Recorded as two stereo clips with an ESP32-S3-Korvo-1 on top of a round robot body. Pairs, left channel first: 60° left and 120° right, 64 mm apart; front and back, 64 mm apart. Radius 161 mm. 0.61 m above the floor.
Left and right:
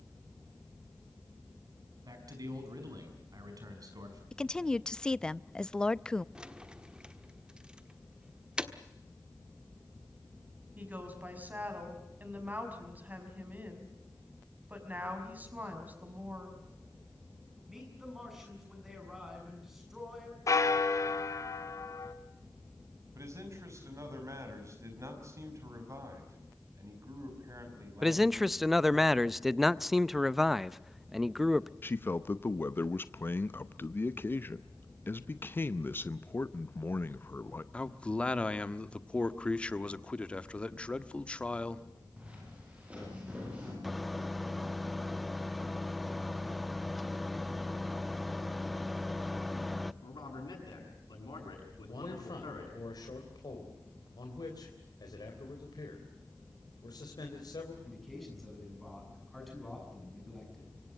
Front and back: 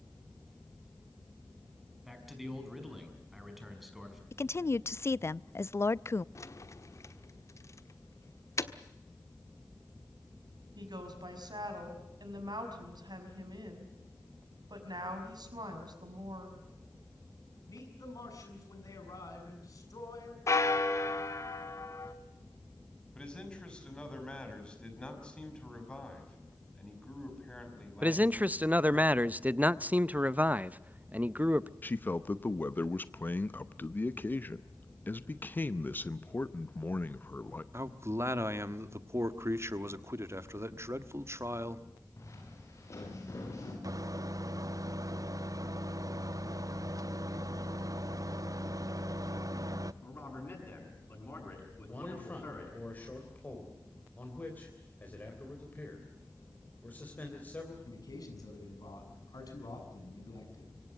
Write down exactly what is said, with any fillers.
Back to the old riddling, I returned scornfully. He continued to see them as Lord Coombe. He goes by saddle, and the mountains hem him in. But now he smiles the more. Meet the Martians when they arrive and destroy... But his interest in other matters did not seem to revive, and he grew apparently... But his interest in other matters did not seem to revive, and he grew up... She felt that the weather was playing up to the occasion, as became this important morning of her life. How glad I am that the poor creature was acquitted after that dreadful trial. A robber met them, like Margaret, with one in front or a short pole, on which, as it afterwards appeared, were suspended several communications that had been brought far too often neglected.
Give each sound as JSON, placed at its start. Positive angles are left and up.
{"t": 2.0, "sound": "a man speaking", "azimuth_deg": -95, "distance_m": 5.5}
{"t": 4.3, "sound": "a woman speaking", "azimuth_deg": -10, "distance_m": 0.6}
{"t": 6.3, "sound": "keys jangling", "azimuth_deg": -40, "distance_m": 1.4}
{"t": 10.8, "sound": "a woman speaking", "azimuth_deg": 175, "distance_m": 5.0}
{"t": 17.7, "sound": "a man speaking", "azimuth_deg": -35, "distance_m": 7.0}
{"t": 20.5, "sound": "a bell", "azimuth_deg": 35, "distance_m": 2.0}
{"t": 23.1, "sound": "a man speaking", "azimuth_deg": -75, "distance_m": 5.5}
{"t": 28.0, "sound": "a man speaking", "azimuth_deg": 160, "distance_m": 0.8}
{"t": 31.8, "sound": "a man speaking", "azimuth_deg": 35, "distance_m": 1.0}
{"t": 37.7, "sound": "a man speaking", "azimuth_deg": 135, "distance_m": 1.3}
{"t": 42.2, "sound": "footsteps", "azimuth_deg": -45, "distance_m": 9.0}
{"t": 43.8, "sound": "a microwave", "azimuth_deg": 150, "distance_m": 0.8}
{"t": 50.0, "sound": "a man speaking", "azimuth_deg": 60, "distance_m": 8.0}
{"t": 51.9, "sound": "a man speaking", "azimuth_deg": 65, "distance_m": 3.5}
{"t": 57.9, "sound": "a man speaking", "azimuth_deg": -25, "distance_m": 7.5}